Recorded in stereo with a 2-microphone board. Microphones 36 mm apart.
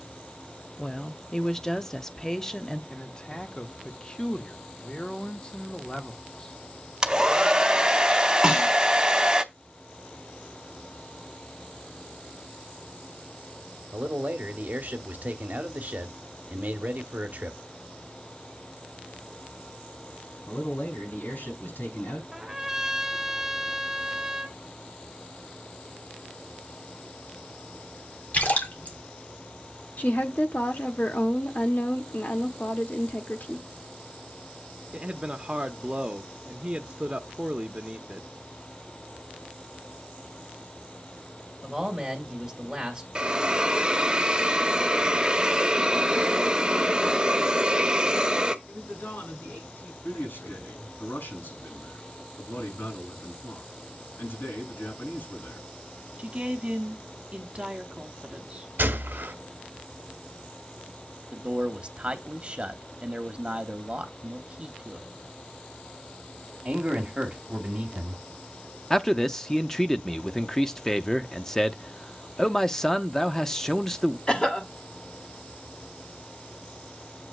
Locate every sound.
0.8 s a woman speaking: 15° left (ahead or behind), 0.7 m
2.9 s a man speaking: 25° left (ahead or behind), 1.0 m
7.0 s a hair dryer: 20° right (ahead or behind), 0.6 m
8.4 s a snare drum: 20° right (ahead or behind), 1.7 m
13.9 s a man speaking: 50° right (ahead or behind), 1.0 m
20.5 s a man speaking: 75° left (ahead or behind), 5.5 m
22.3 s a trumpet: 10° right (ahead or behind), 0.6 m
28.3 s a splash: 50° left (ahead or behind), 2 m
30.0 s a woman speaking: 55° left (ahead or behind), 1.1 m
34.9 s a man speaking: 25° right (ahead or behind), 0.6 m
41.6 s a man speaking: 15° right (ahead or behind), 1.8 m
43.1 s a hiss: 25° right (ahead or behind), 0.8 m
48.6 s a woman speaking: 75° left (ahead or behind), 5 m
50.0 s a man speaking: 75° left (ahead or behind), 6 m
56.2 s a woman speaking: 35° right (ahead or behind), 1.1 m
58.8 s a gunshot: 75° right (ahead or behind), 1.0 m
61.3 s a man speaking: 30° right (ahead or behind), 0.8 m
66.7 s a man speaking: 25° right (ahead or behind), 1.3 m
68.9 s a man speaking: 15° left (ahead or behind), 0.6 m
74.3 s a cough: 25° left (ahead or behind), 1.4 m